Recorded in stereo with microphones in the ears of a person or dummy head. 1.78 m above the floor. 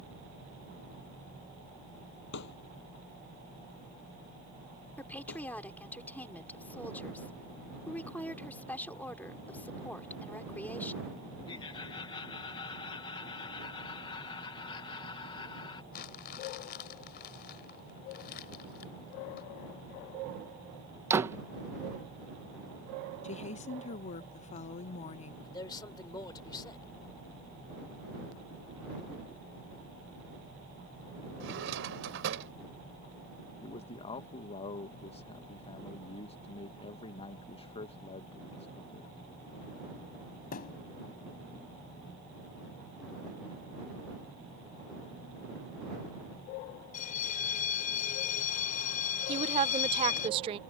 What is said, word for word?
Her patriotic entertainment of soldiers who required her special order of support and recreation. She hastened her work the following morning. There is something more to be said. It was the awful row this happy family used to make every night which first led to this couple. He would have them attack the stranger.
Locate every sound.
2.3 s a thud: 70° left (ahead or behind)
5.0 s a woman speaking: 10° left (ahead or behind)
11.5 s laughter: 20° left (ahead or behind)
15.9 s crumpling: 55° left (ahead or behind)
21.1 s a door slam: 10° right (ahead or behind)
23.2 s a woman speaking: 35° left (ahead or behind)
25.4 s a man speaking: 20° left (ahead or behind)
31.4 s a drawer: 70° right (ahead or behind)
33.6 s a man speaking: 30° left (ahead or behind)
40.5 s a thud: 50° left (ahead or behind)
46.9 s a bell: 45° left (ahead or behind)
49.3 s a woman speaking: 35° right (ahead or behind)